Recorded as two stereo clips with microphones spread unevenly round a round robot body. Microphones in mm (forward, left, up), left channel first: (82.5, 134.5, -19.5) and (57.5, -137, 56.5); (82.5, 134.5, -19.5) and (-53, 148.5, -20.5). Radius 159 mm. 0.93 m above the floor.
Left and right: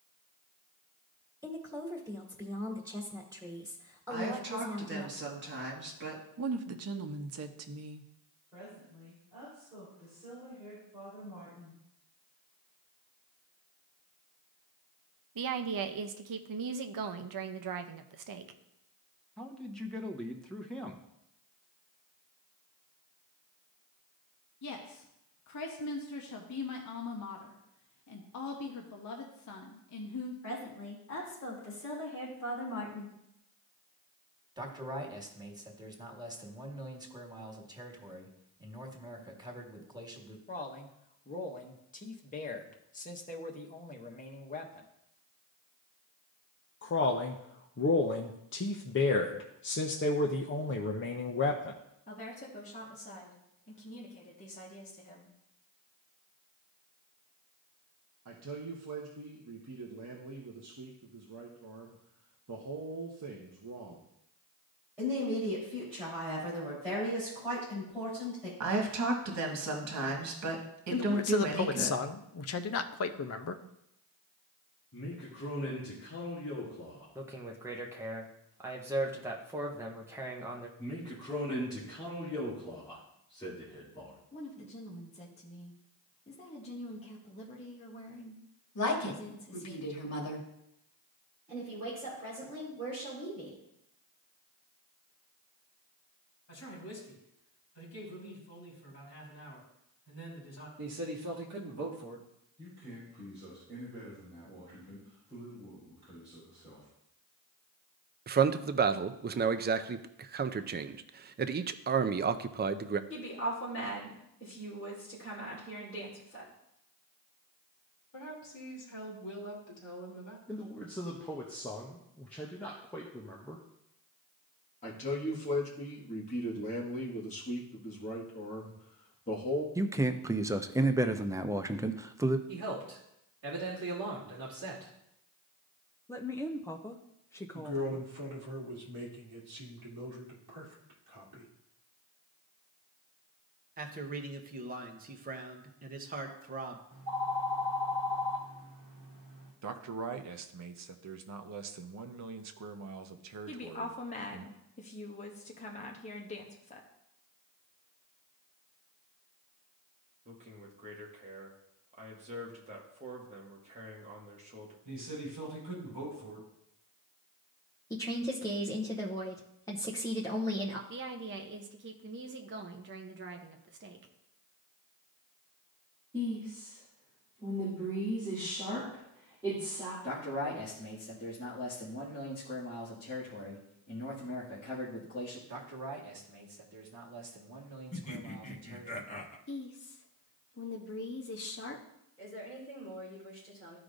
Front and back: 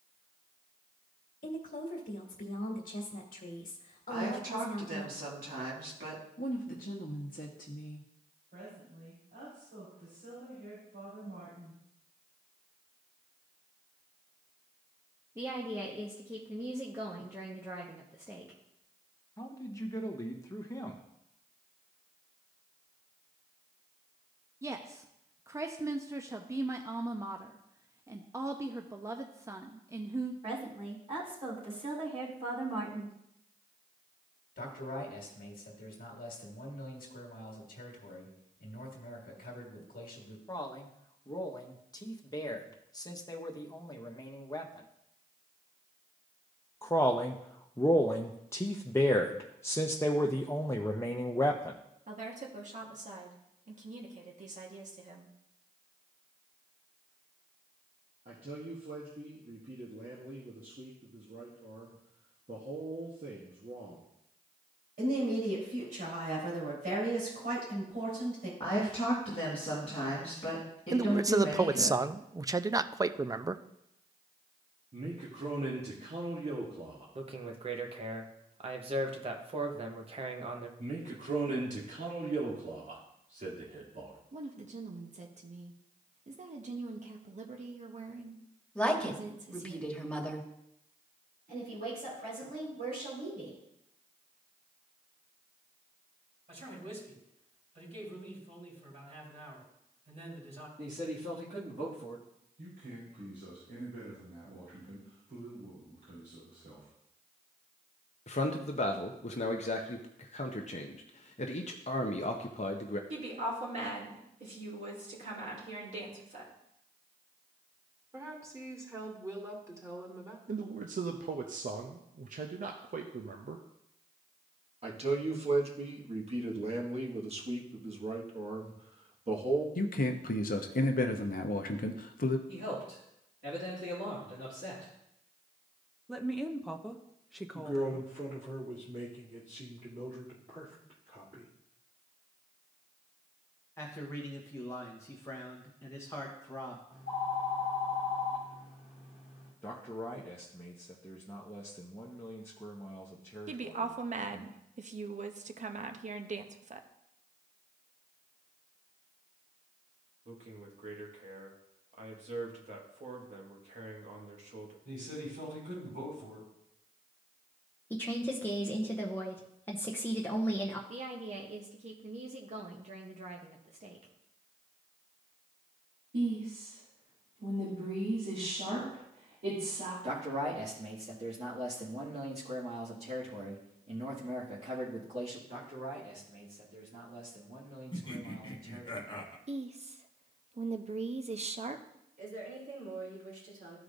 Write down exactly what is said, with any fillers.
In the clover fields beyond the chestnut trees, a I've large talked to them mountain. sometimes, but One of the gentlemen said to me, Presently up spoke the silver-haired Father Martin. The idea is to keep the music going during the driving of the stake. How did you get a lead through him? Yes, Christminster shall be my alma mater, and I'll be her beloved son, in whom Presently, up spoke the silver-haired Father Martin. Doctor Wright estimates that there's not less than one million square miles of territory in North America covered with glacial blue crawling, rolling, teeth bared, since they were the only remaining weapon. Crawling, rolling, teeth bared, since they were the only remaining weapon. Alberto Beauchamp aside and communicated these ideas to him. I tell you, Fledgeby, repeated Lanley with a sweep of his right arm, the whole thing's wrong. In the immediate future, however, there were various quite important things. I've talked to them sometimes, but it in the don't words do of the poet's song, which I do not quite remember. Make a cronin to Conal Yoclaw. Looking with greater care, I observed that four of them were carrying on their... Make a cronin to Conal Yoclaw, said the head bard. One of the gentlemen said to me, is that a genuine cap of liberty you're wearing? Like it, repeated her mother. And if he wakes up presently, where shall we be? I tried whiskey, but it gave relief only for about half an hour, and then the desire... He said he felt he couldn't vote for it. You can't please us any better than that, Washington. The little woman could assert herself. The front of the battle was now exactly counterchanged, and each army occupied the ground. You'd be awful mad if you was to come out here and dance with us. Perhaps he's held Will up to tell him about... In the words of the poet's song, which I do not quite remember. I tell you, Fledgeby, repeated Lanley with a sweep of his right arm, the whole... You can't please us any better than that, Washington. The He helped, evidently alarmed and upset. Let me in, Papa, she called. The girl in front of her was making it seem to Mildred a perfect copy. After reading a few lines, he frowned, and his heart throbbed. Doctor Wright estimates that there's not less than one million square miles of territory. He'd be awful mad if you was to come out here and dance with us. Looking with greater care, I observed that four of them were carrying on their shoulders. He said he felt he couldn't vote for it. He trained his gaze into the void and succeeded only in... The idea is to keep the music going during the driving of the stake. Peace. When the breeze is sharp, it's sap. Doctor Wright estimates that there's not less than one million square miles of territory in North America covered with glacial... Doctor Wright estimates that there's not less than one million square miles of territory. Peace. When the breeze is sharp. Is there anything more you wish to tell me?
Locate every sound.
1.4 s a woman speaking: 10° right, 1.5 m
4.1 s a woman speaking: 155° right, 1.8 m
6.4 s a woman speaking: 55° right, 0.8 m
8.5 s a woman speaking: 175° right, 3.5 m
15.3 s a woman speaking: 105° right, 0.7 m
19.4 s a man speaking: 35° left, 0.9 m
24.6 s a woman speaking: 105° left, 0.7 m
30.4 s a woman speaking: 130° left, 3.5 m
34.6 s a man speaking: 15° right, 1.6 m
40.5 s a man speaking: 50° left, 1.1 m
46.8 s a man speaking: 65° left, 0.7 m
52.1 s a woman speaking: 145° left, 1.3 m
58.2 s a man speaking: 140° right, 0.8 m
65.0 s a woman speaking: straight behind, 3.5 m
68.6 s a woman speaking: 70° right, 1.4 m
70.9 s a man speaking: 105° left, 0.5 m
74.9 s a man speaking: 135° left, 1.4 m
77.2 s a man speaking: 170° left, 0.8 m
80.8 s a man speaking: 155° left, 2.5 m
84.3 s a woman speaking: 145° left, 0.9 m
88.8 s a woman speaking: 75° left, 1.7 m
91.5 s a woman speaking: 175° right, 4.5 m
96.5 s a man speaking: 135° left, 3.5 m
100.8 s a man speaking: 140° right, 1.9 m
102.6 s a man speaking: 170° right, 4.5 m
108.3 s a man speaking: 30° right, 0.5 m
113.1 s a woman speaking: 155° left, 3.5 m
118.1 s a woman speaking: 105° left, 3 m
120.5 s a man speaking: 160° left, 0.5 m
124.8 s a man speaking: 140° left, 1.6 m
129.8 s a man speaking: 10° right, 0.6 m
132.5 s a man speaking: 145° right, 2 m
136.1 s a woman speaking: 85° left, 0.5 m
137.5 s a man speaking: 135° right, 2 m
143.8 s a man speaking: 45° right, 0.9 m
146.9 s a phone ringing: 135° right, 2 m
149.6 s a man speaking: 80° right, 0.7 m
153.5 s a woman speaking: 145° left, 0.8 m
160.2 s a man speaking: 170° right, 1.3 m
164.8 s a man speaking: 150° right, 5 m
167.9 s a woman speaking: 55° left, 0.8 m
170.9 s a woman speaking: 155° right, 0.7 m
176.1 s a woman speaking: straight behind, 2 m
180.0 s a man speaking: 140° left, 1.9 m
185.5 s a man speaking: 135° right, 1.7 m
187.9 s laughter: 45° left, 1.1 m
189.5 s a woman speaking: 130° left, 0.8 m
192.2 s a woman speaking: 165° left, 4 m